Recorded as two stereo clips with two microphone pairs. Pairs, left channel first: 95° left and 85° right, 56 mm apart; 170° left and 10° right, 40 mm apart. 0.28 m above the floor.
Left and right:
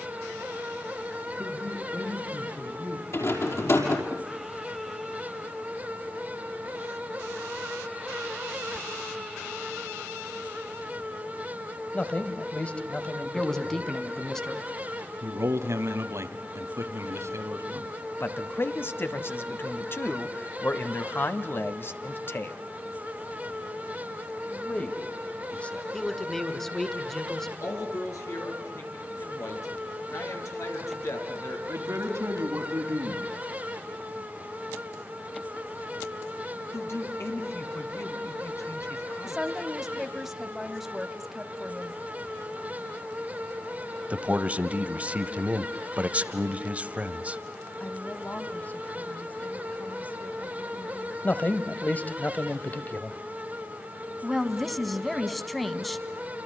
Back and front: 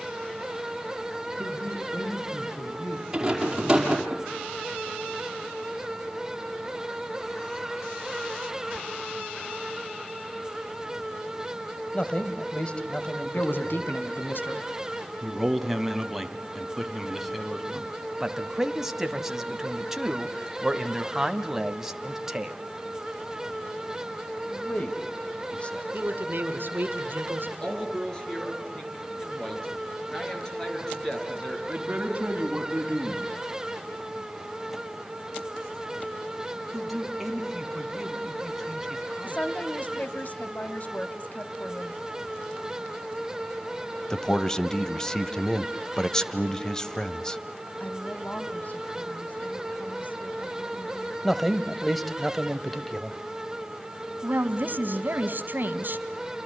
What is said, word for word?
Nothing, at least nothing. There was a deepening of the mystery. He rolled him in a blanket and put him in a sailor's room. But the greatest differences between the two were in their hind legs and tail. Lee, he said. He looked at me with a sweet and gentle smile. All the girls here are pink and white, and I am tired to death of their... I'd better tell you what they're doing. He'll do anything for you if you change his color. The Sunday newspaper's headliner's work is cut for him. The porters indeed received him in, but excluded his friends. I'm no longer surprised that it comes with nothing, at least nothing in particular. Well, this is very strange.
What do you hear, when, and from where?
1.4 s a man speaking: 170° left, 8.5 m
3.1 s a rattle: 60° left, 5.5 m
8.7 s whispering: 155° right, 1.0 m
11.9 s a man speaking: 135° left, 1.6 m
13.3 s a man speaking: 175° left, 3 m
15.2 s a man speaking: 100° right, 2.0 m
18.2 s a man speaking: 65° left, 1.4 m
24.5 s a man speaking: 140° left, 1.8 m
25.9 s a man speaking: 10° left, 2.5 m
27.6 s a man speaking: 95° left, 5.5 m
31.7 s a man speaking: 75° right, 3 m
36.7 s a man speaking: 70° left, 3 m
39.2 s a woman speaking: 170° right, 1.3 m
44.1 s a man speaking: 130° right, 1.3 m
47.8 s a woman speaking: 140° left, 2 m
51.2 s a man speaking: 75° left, 1.3 m
54.2 s a woman speaking: 5° left, 1.8 m